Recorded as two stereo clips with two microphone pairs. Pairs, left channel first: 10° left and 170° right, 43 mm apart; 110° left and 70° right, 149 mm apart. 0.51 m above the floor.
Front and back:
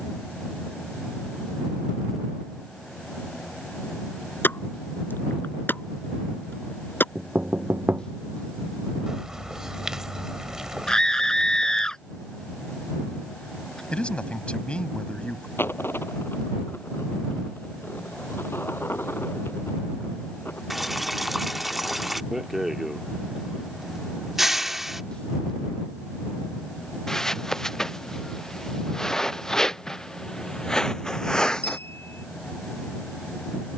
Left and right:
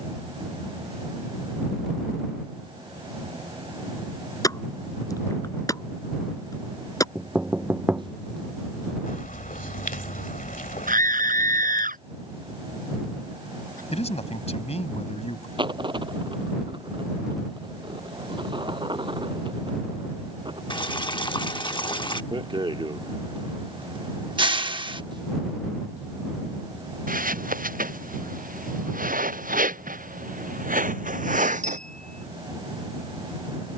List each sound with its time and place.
4.4 s a pop: 50° left
7.2 s knocking: 145° right
9.1 s a bird: 115° left
10.9 s a scream: 60° right
13.9 s a man speaking: 75° left
15.6 s a dropped coin: 15° right
20.7 s boiling: 110° left
22.3 s a rattle: 90° right
27.1 s footsteps: 65° right; by 31.8 s 55° right
31.6 s a clink: 30° left